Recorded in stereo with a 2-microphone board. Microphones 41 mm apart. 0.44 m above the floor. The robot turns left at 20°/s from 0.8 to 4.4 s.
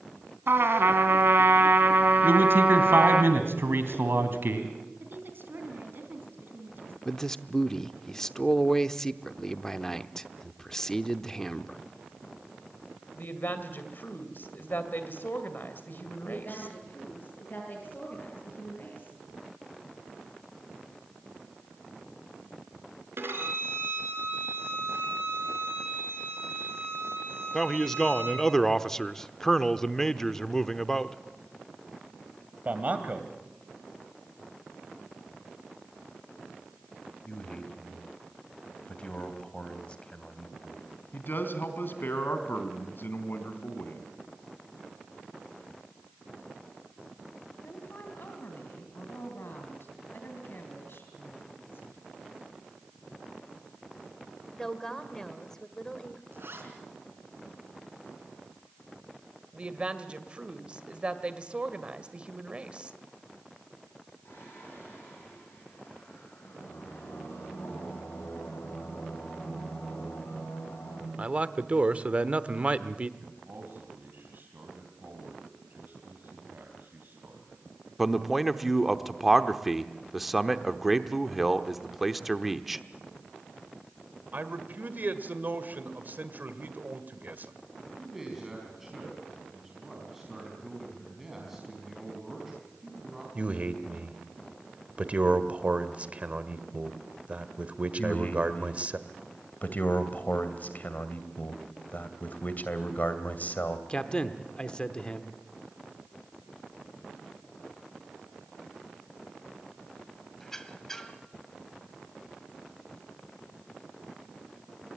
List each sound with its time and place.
0.5 s a trumpet: 95° right, 2 m; by 3.2 s 140° right, 2 m
2.2 s a man speaking: 65° right, 2.5 m; by 4.8 s 110° right, 2.5 m
5.0 s a woman speaking: 65° right (ahead or behind), 3.5 m
7.0 s a man speaking: 15° left (ahead or behind), 0.7 m
13.1 s a woman speaking: 60° left (ahead or behind), 2.5 m
16.2 s a woman speaking: 55° left (ahead or behind), 7 m
23.2 s a violin: 80° right, 4.5 m
27.5 s a man speaking: 15° left (ahead or behind), 0.8 m
32.6 s a man speaking: 40° right (ahead or behind), 2.5 m
37.2 s a man speaking: 30° left (ahead or behind), 3 m
41.1 s a man speaking: 60° left (ahead or behind), 3.5 m
47.6 s a woman speaking: 70° left (ahead or behind), 3 m
54.5 s a woman speaking: 15° left (ahead or behind), 1.9 m
56.3 s a zipper: 75° right (ahead or behind), 4.5 m
59.5 s a woman speaking: 30° right (ahead or behind), 1.8 m
64.2 s singing: 60° left (ahead or behind), 9 m
71.2 s a man speaking: 35° right (ahead or behind), 0.9 m
73.2 s a man speaking: 55° right (ahead or behind), 3.5 m
78.0 s a man speaking: 5° right (ahead or behind), 1.0 m
84.3 s a man speaking: 50° right (ahead or behind), 1.8 m
88.0 s a man speaking: 10° right (ahead or behind), 4.5 m
93.3 s a man speaking: 35° right (ahead or behind), 1.7 m
98.0 s a man speaking: 45° left (ahead or behind), 2.5 m
103.9 s a man speaking: 25° left (ahead or behind), 1.2 m
110.4 s a squeak: 15° left (ahead or behind), 1.9 m